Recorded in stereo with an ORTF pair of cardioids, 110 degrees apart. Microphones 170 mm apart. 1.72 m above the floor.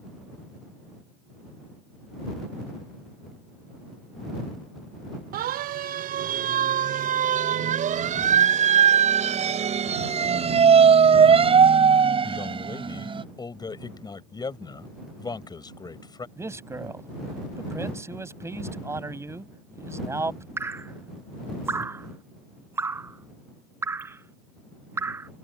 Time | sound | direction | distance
5.3 | a siren | 70° right | ?
12.2 | a man speaking | 25° left | ?
16.4 | a man speaking | 15° right | ?
20.6 | dripping | 15° right | ?